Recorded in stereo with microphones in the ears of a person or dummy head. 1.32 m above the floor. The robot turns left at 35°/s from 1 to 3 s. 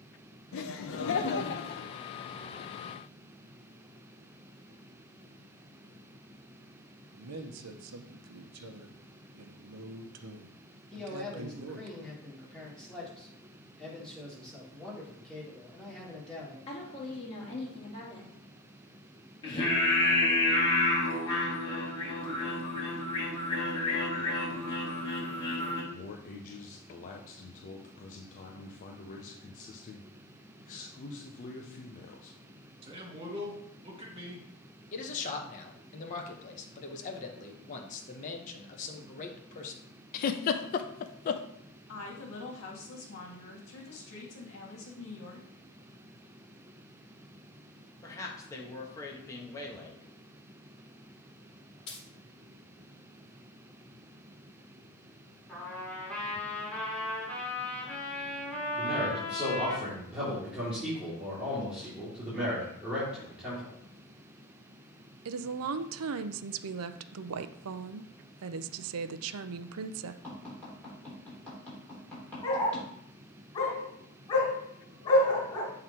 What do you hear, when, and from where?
0.5 s laughter: 85° left, 0.8 m; by 1.9 s 55° left, 0.8 m
7.1 s a man speaking: 80° right, 0.9 m
10.9 s a man speaking: 10° left (ahead or behind), 3.5 m
16.7 s a woman speaking: 35° left (ahead or behind), 2.5 m
19.4 s singing: 35° left (ahead or behind), 2.5 m
25.9 s a man speaking: 50° left (ahead or behind), 0.8 m
32.8 s a man speaking: 25° right (ahead or behind), 2.5 m
34.9 s a man speaking: 50° left (ahead or behind), 1.4 m
40.1 s a giggle: 55° left (ahead or behind), 0.6 m
41.9 s a woman speaking: 90° left, 2 m
48.0 s a woman speaking: 25° left (ahead or behind), 1.8 m
51.9 s a dropped coin: 35° left (ahead or behind), 1.0 m
55.5 s a trumpet: 10° left (ahead or behind), 2.5 m
58.8 s a man speaking: centre (ahead or behind), 3 m
65.2 s a woman speaking: 80° right, 0.5 m
70.2 s tapping: 15° left (ahead or behind), 3.5 m
72.4 s a dog barking: 25° left (ahead or behind), 1.8 m